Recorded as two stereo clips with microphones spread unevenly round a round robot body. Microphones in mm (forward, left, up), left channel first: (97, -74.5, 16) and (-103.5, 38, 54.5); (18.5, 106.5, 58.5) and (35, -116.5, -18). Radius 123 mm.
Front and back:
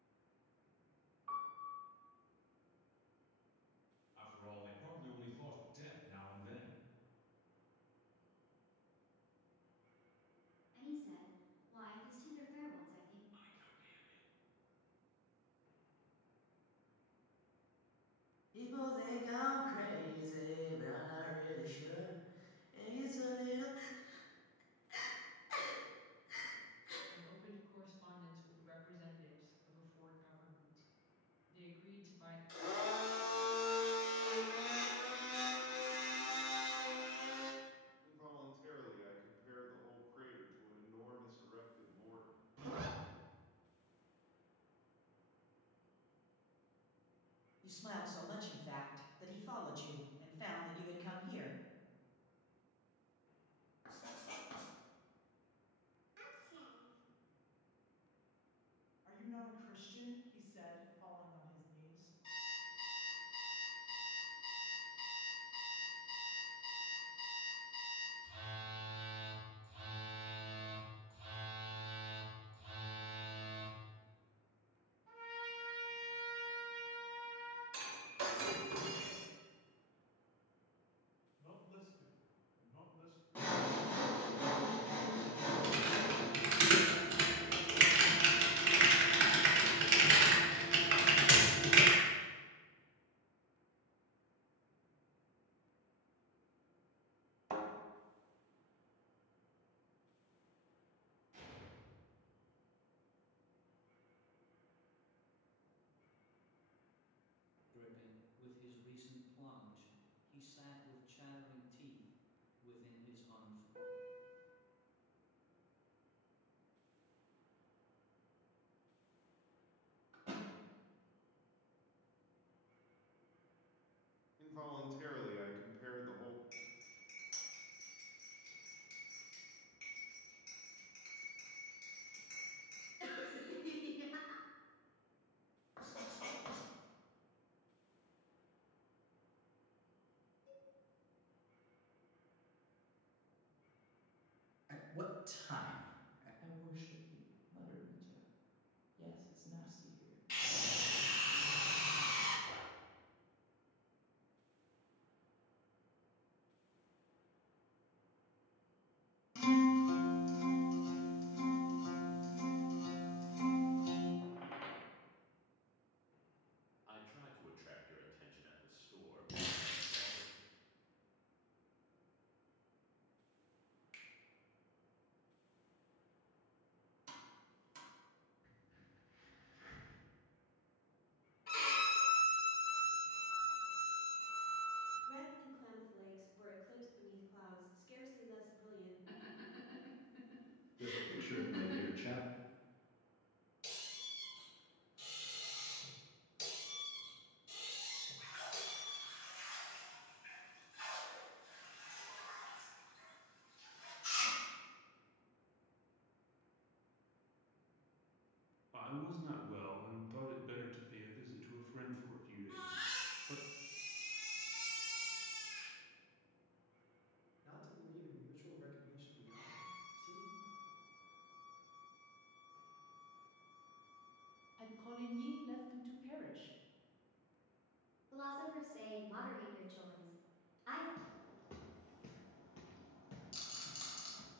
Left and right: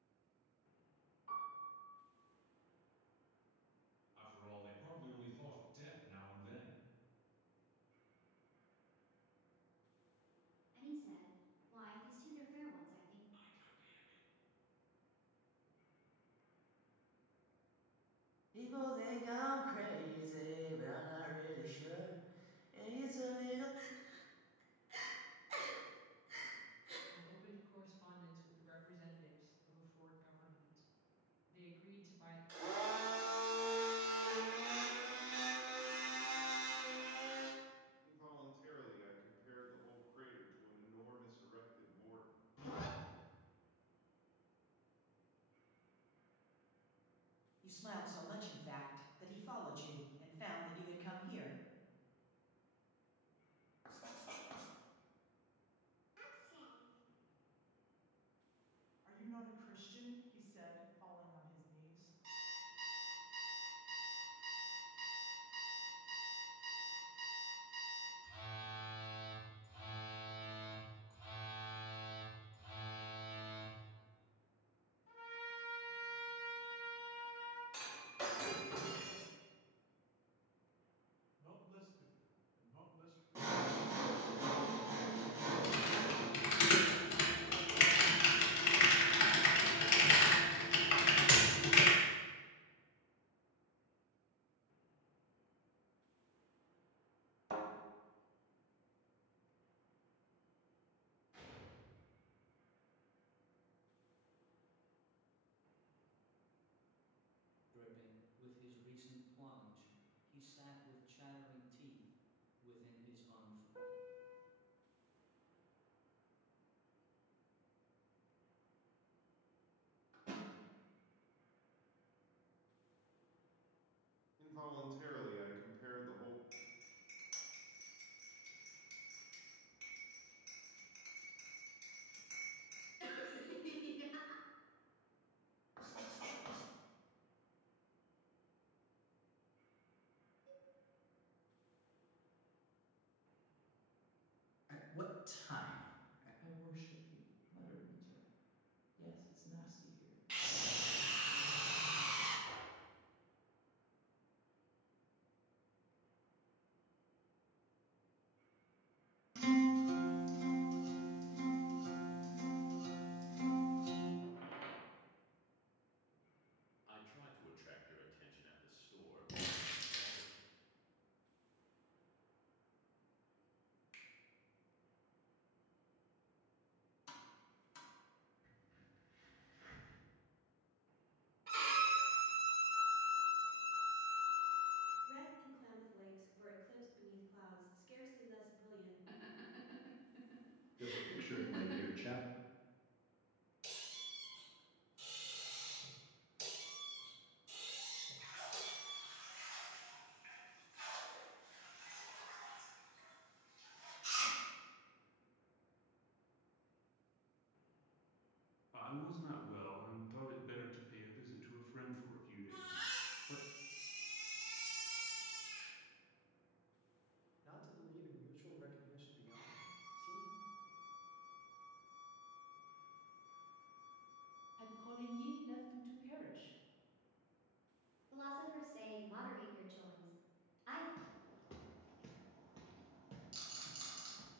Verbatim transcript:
After all, they probably only fought death now and then. He's dead. Why, these two are fair ones, I think. I can't hear you. People think I'm crazy, but I'm not really sure. It's a little... I opened a correspondence with the representatives of a foreign government. They agreed to buy... Involuntarily, I compared the whole crater to an enormous erupted mortar. You smiled so much, in fact, that he followed you and found that you had come here. Are you not a Christian? He said, falling on his knees. Not listening. Not listening. Dripping with his recent plunge, he sat with chattering teeth within his unf- Involuntarily, I compared the whole... At what time? I worship you, Mother Winter. Yes, it's nasty here. I tried to attract your attention at the store, but you bothered me. Red and clam flakes were eclipsed beneath clouds scarcely less brilliant. Just picture it, my dear chap. I was not well and thought it better to pay a visit to a friend for a few days. But not to believe in mutual recognition beyond. See? Had Coligny left them to perish? Philosophers say, moderate your joys. I...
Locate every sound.
1.3 s a piano: 150° right, 1.1 m
4.2 s a man speaking: 45° right, 1.8 m
10.7 s a woman speaking: 20° right, 1.4 m
13.3 s whispering: 120° right, 1.1 m
18.5 s singing: straight ahead, 0.8 m
23.8 s crying: 35° right, 0.7 m
27.1 s a woman speaking: 20° right, 1.9 m
32.5 s a blender: 25° right, 1.7 m
38.0 s a man speaking: 50° left, 1.2 m
42.6 s a zipper: 135° left, 0.5 m
47.6 s a man speaking: 10° right, 0.8 m
53.9 s writing: 10° left, 1.2 m
56.2 s a child speaking: 165° right, 0.9 m
59.0 s a woman speaking: 40° right, 1.1 m
62.2 s an alarm clock: 100° right, 0.9 m
68.2 s a phone buzzing: 160° right, 1.0 m
75.1 s a trumpet: 30° left, 1.3 m
77.7 s breaking glass: 175° right, 0.7 m
81.4 s a man speaking: 55° right, 1.5 m
83.3 s sawing: 85° right, 0.7 m
85.6 s typing on a keyboard: 110° left, 0.6 m
91.3 s a dropped coin: 20° right, 0.9 m
97.5 s a thud: 155° right, 1.0 m
101.3 s an explosion: 150° right, 0.8 m
107.7 s a man speaking: 65° right, 0.9 m
113.8 s a piano: 150° right, 0.6 m
120.1 s a thud: 150° right, 0.7 m
124.4 s a man speaking: 105° right, 0.8 m
126.5 s cutlery clinking: 80° right, 1.8 m
133.0 s laughter: 40° left, 1.1 m
135.8 s writing: 85° right, 1.8 m
140.5 s a cowbell: 70° right, 1.6 m
144.7 s a man speaking: 115° left, 0.8 m
146.4 s a woman speaking: 100° left, 0.9 m
150.3 s a scream: 20° right, 1.0 m
152.5 s knocking: 25° left, 0.7 m
159.3 s a guitar: 40° right, 0.6 m
164.2 s a squeak: 120° right, 1.2 m
166.9 s a man speaking: 60° left, 0.7 m
169.3 s crumpling: 35° left, 0.8 m
173.9 s a finger snap: 55° left, 1.0 m
177.1 s tapping: 100° left, 0.5 m
178.4 s a crack: 25° right, 1.7 m
181.5 s a violin: 65° right, 1.0 m
185.1 s a woman speaking: 90° right, 1.3 m
189.1 s laughter: 30° right, 1.3 m
190.8 s a man speaking: 30° right, 0.9 m
193.6 s a squeak: 85° right, 1.9 m
198.2 s a splash: 45° right, 1.9 m
204.0 s chewing: 30° right, 1.7 m
208.7 s a man speaking: 110° left, 0.6 m
212.5 s a baby crying: 35° right, 1.9 m
217.4 s a man speaking: 15° right, 1.0 m
219.3 s a violin: 90° right, 1.4 m
224.6 s a woman speaking: 45° left, 0.8 m
228.1 s a woman speaking: 110° right, 1.4 m
231.0 s footsteps: 85° left, 0.8 m; by 234.3 s 35° right, 1.4 m
233.3 s a rattle: 70° right, 0.8 m